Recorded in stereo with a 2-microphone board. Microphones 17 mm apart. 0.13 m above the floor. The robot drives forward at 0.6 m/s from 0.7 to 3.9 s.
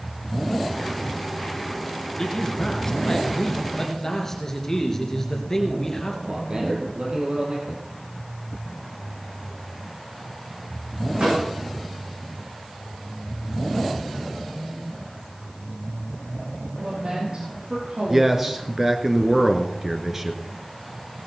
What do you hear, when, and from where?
2.2 s a man speaking: 35° left (ahead or behind), 1.8 m; by 6.2 s 25° left (ahead or behind), 2.5 m
6.3 s a man speaking: 60° right (ahead or behind), 4 m
11.2 s a microwave: 75° right (ahead or behind), 5.5 m
16.8 s a woman speaking: 70° right (ahead or behind), 4.5 m
18.1 s a man speaking: 20° right (ahead or behind), 1.6 m